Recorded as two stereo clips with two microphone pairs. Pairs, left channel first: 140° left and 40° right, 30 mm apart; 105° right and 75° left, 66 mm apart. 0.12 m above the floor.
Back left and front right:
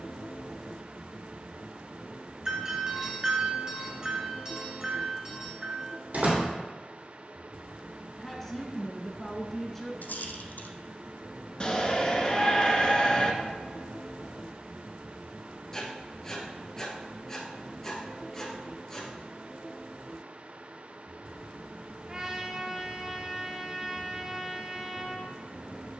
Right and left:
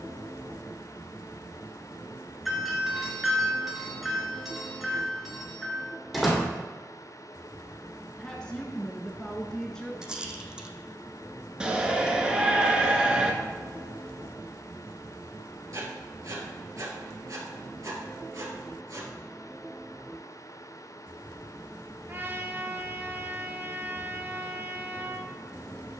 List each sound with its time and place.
2.5 s a doorbell: 10° right, 1.8 m
6.1 s a door slam: 20° right, 3 m
8.2 s a woman speaking: 165° right, 1.5 m
10.0 s a rattle: 150° left, 0.9 m
11.6 s a shout: 140° left, 1.7 m
15.7 s writing: 75° left, 2.0 m
22.1 s a trumpet: 20° left, 1.1 m